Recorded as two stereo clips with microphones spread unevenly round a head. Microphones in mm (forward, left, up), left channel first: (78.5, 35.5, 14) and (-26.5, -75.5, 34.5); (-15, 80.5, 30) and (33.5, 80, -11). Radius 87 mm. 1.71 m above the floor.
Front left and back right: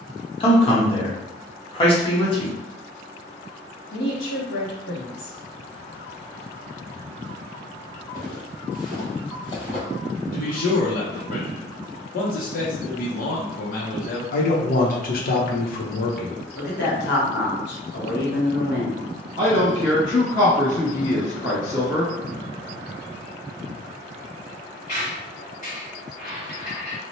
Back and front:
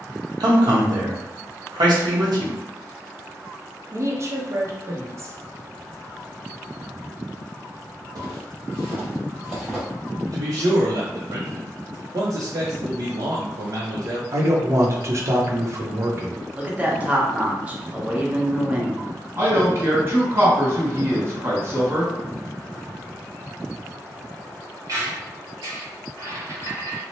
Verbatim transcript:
Don't come there. Christ be with you. Miniature bread puddings. To be sure, laughed the Frenchman. One suspects it will be long for Mademoiselle... I don't want to stop you from working. Look at that topknot, a wave in the wind. I don't care two coppers who he is, cried Silver.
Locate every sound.
0.4 s a man speaking: 5° right, 0.9 m
3.9 s a woman speaking: 50° left, 0.8 m
8.2 s footsteps: 10° left, 1.8 m; by 9.9 s 110° left, 2 m
10.3 s a man speaking: 20° left, 0.6 m
14.3 s a man speaking: 15° left, 0.7 m
16.6 s a man speaking: 60° left, 1.0 m
19.4 s a man speaking: 55° left, 1.7 m
24.9 s a squeak: 40° left, 1.5 m